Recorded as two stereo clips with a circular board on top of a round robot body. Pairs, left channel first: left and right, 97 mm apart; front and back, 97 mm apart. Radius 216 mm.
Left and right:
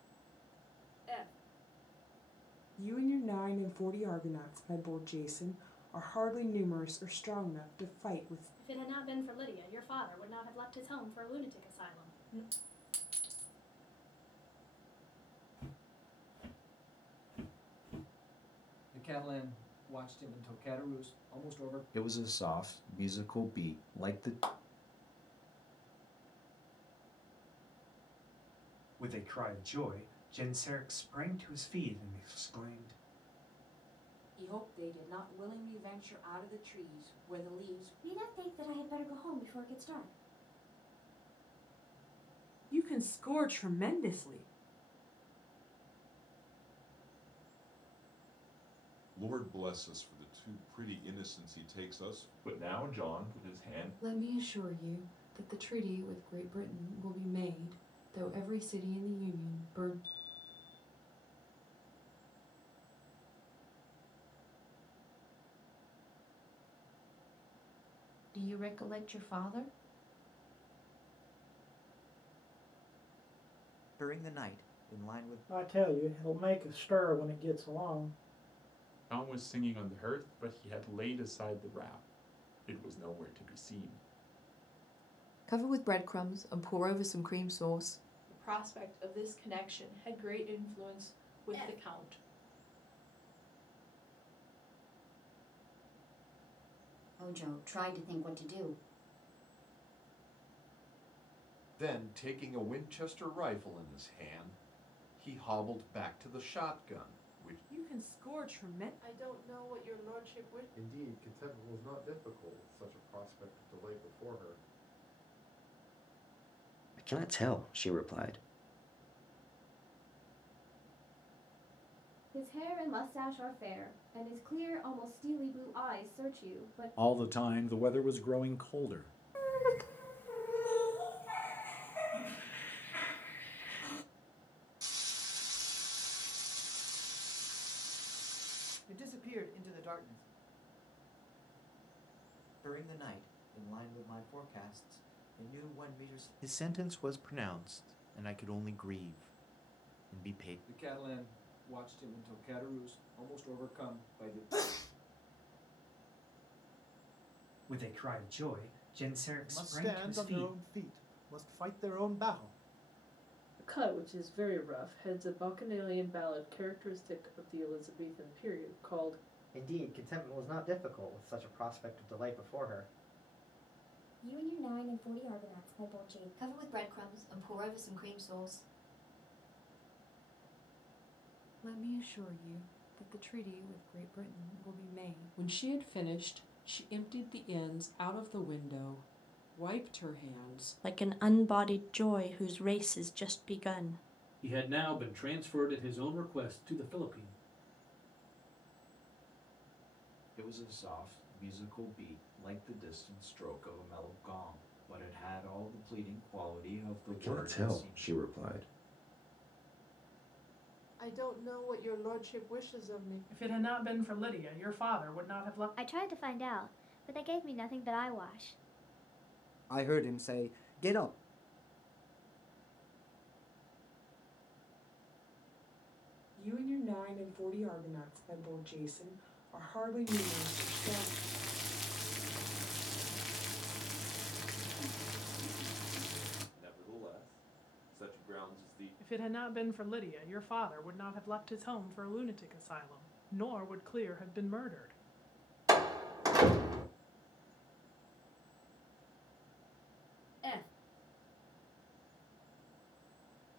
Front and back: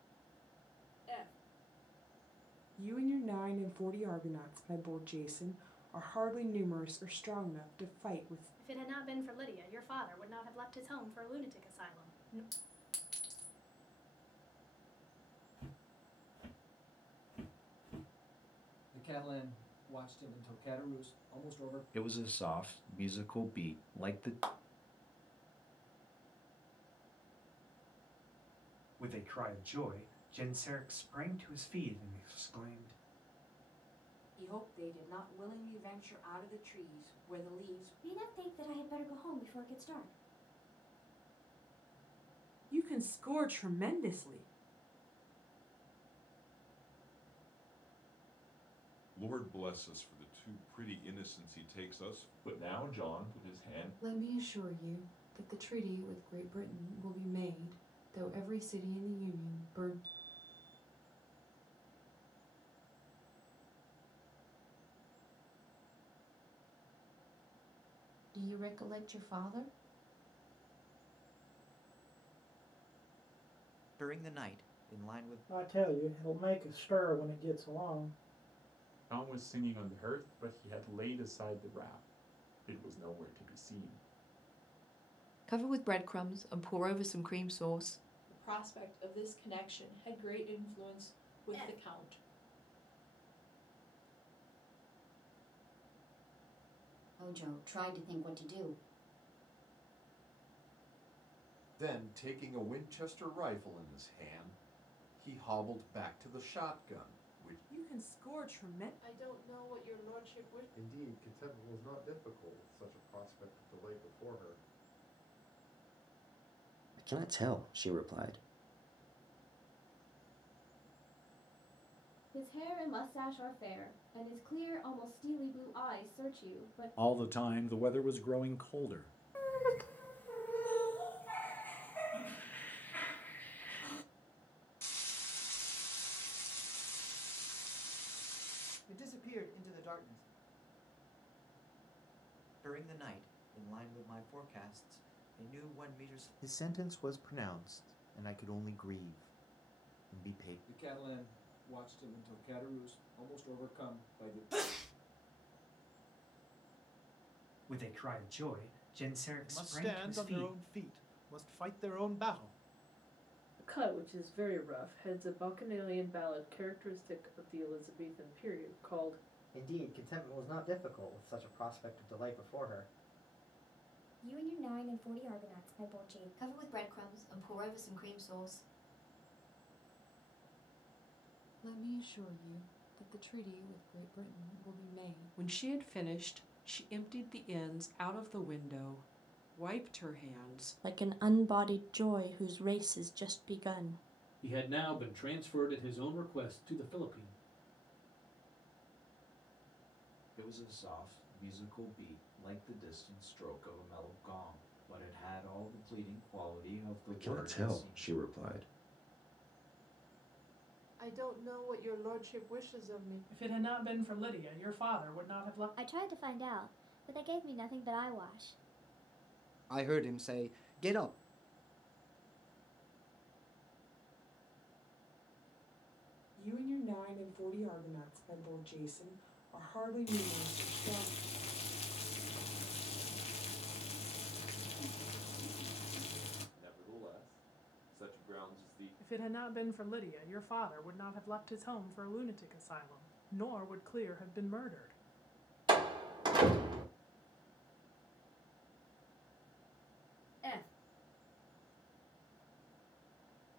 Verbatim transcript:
F. You and your nine and forty Argonauts, my bold Jason, are hardly numerous or strong enough to fight with... If it had not been for Lydia, your father would not have left his home for a lunatic asylum. No. The Catalan watched him until Caderousse, almost over. It was a soft, musical beat, like the... With a cry of joy, Genseric sprang to his feet and exclaimed, He hoped they did not willingly venture out of the trees where the leaves... You not think that I had better go home before it gets dark? You can score tremendously. Lord bless us for the two pretty innocents he takes us. But now John put his hand... Let me assure you that the treaty with Great Britain will be made, though every city in the Union burned... Do you recollect your father? During the night, in line with... I tell you, he'll make a stir when it gets along. John was singing on the hearth, but he had laid aside the wrap. It was nowhere to be seen. Cover with breadcrumbs and pour over some cream sauce. The prospect of this connection had great influence with the Count. Ojo tried to think what to do. Then, taking a Winchester rifle in his hand, he hobbled back to the shotgun, which... You can score tremendous... I don't know what your lordship would... Indeed, contentment was not difficult with such a prospect of delay before her. I cannot tell, she replied. His hair and mustache are fair, and his clear, almost steely blue eyes search you, but... All the time, the weather was growing colder. It disappeared into the darkness. During the night, in line with my forecasts, I knew one meter's... His sentence was pronounced, and I could only grieve and be paid. The Catalan watched him until Caderousse, almost overcome by the... With a cry of joy, Genseric sprang to his feet. Must stand on their own feet, must fight their own battle. The cut, which is very rough, heads a bacchanalian ballad characteristic of the Elizabethan period, called... Indeed, contentment was not difficult with such a prospect of delight before her. You and your nine and forty Argonauts, my bold Jade. Cover with breadcrumbs and pour over some cream sauce. Let me assure you that the treaty with Great Britain will be made. When she had finished, she emptied the ends out of the window, wiped her hands. Like an unbodied joy whose race is just begun. He had now been transferred at his own request to the Philippines. It was a soft, musical beat, like the distant stroke of a mellow gong, but it had all the pleading quality of the word. I cannot tell, she replied. I don't know what your lordship wishes of me. If it had not been for Lydia, your father would not have left... I tried to find out, but they gave me nothing but eyewash. I heard him say, "Get up." You and your nine and forty Argonauts, my bold Jason, are hardly numerous or strong. Nevertheless, such grounds as the... If it had not been for Lydia, your father would not have left his home for a lunatic asylum, nor would Clear have been murdered. F.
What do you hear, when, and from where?
1.1 s a woman speaking: straight ahead, 1.9 m
2.8 s a woman speaking: 115° left, 1.0 m
8.6 s a woman speaking: 90° left, 1.2 m
12.5 s a clink: 90° right, 1.7 m
15.6 s footsteps: 155° right, 1.3 m; by 18.1 s 75° right, 1.2 m
18.9 s a man speaking: 15° left, 2 m
21.9 s a man speaking: 70° left, 0.8 m
24.4 s a clap: 105° left, 1.1 m
29.0 s a man speaking: 110° right, 2.0 m
34.4 s a woman speaking: 60° right, 2.5 m
38.0 s a woman speaking: 50° right, 2 m
42.7 s a woman speaking: 135° left, 1.1 m
49.2 s a man speaking: 65° right, 1.1 m
52.5 s a man speaking: 25° right, 1.7 m
54.0 s a woman speaking: 130° right, 1.6 m
60.0 s a chime: 140° right, 1.7 m
68.3 s a woman speaking: 160° left, 1.2 m
74.0 s a man speaking: 85° left, 0.7 m
75.5 s a man speaking: 10° left, 1.5 m
79.1 s a man speaking: 175° left, 1.3 m
85.5 s a woman speaking: 75° left, 0.7 m
88.3 s a woman speaking: 15° right, 1.8 m
91.5 s a woman speaking: 55° right, 1.8 m
97.2 s a woman speaking: 150° right, 1.4 m
101.8 s a man speaking: 160° right, 1.5 m
107.7 s a woman speaking: 30° right, 1.2 m
109.0 s a woman speaking: 20° right, 1.9 m
110.8 s a man speaking: 45° right, 1.4 m
117.0 s a man speaking: 165° left, 0.7 m
122.3 s a woman speaking: 35° right, 1.1 m
127.0 s a man speaking: 45° left, 0.8 m
129.3 s laughter: 50° left, 0.7 m
134.8 s frying: 60° right, 1.3 m
138.9 s a man speaking: 35° right, 1.3 m
142.6 s a man speaking: 90° left, 1.5 m
146.4 s a man speaking: 5° right, 0.7 m
150.7 s a man speaking: 10° right, 2.5 m
154.5 s a sneeze: 95° left, 0.9 m
157.7 s a man speaking: 90° right, 2 m
159.4 s a man speaking: 95° right, 0.8 m
163.6 s a woman speaking: 115° right, 1.7 m
169.5 s a man speaking: 15° right, 1.4 m
174.2 s a woman speaking: 90° left, 1.7 m
176.4 s a woman speaking: 50° right, 2 m
181.6 s a woman speaking: 25° left, 0.9 m
185.4 s a woman speaking: 85° left, 1.0 m
190.8 s a woman speaking: 170° left, 0.7 m
194.4 s a man speaking: 10° right, 1.8 m
200.4 s a man speaking: 25° left, 1.6 m
207.1 s a man speaking: 105° right, 1.0 m
211.0 s a woman speaking: 130° left, 1.0 m
213.3 s a woman speaking: 160° right, 1.2 m
215.8 s a woman speaking: 165° left, 0.7 m
219.7 s a man speaking: 105° left, 0.6 m
226.4 s a woman speaking: 5° right, 2 m
230.1 s boiling: straight ahead, 0.6 m
236.6 s a man speaking: 140° right, 1.0 m
239.0 s a woman speaking: 20° left, 0.9 m
245.7 s a door slam: 140° right, 1.0 m
250.4 s a woman speaking: 50° left, 1.4 m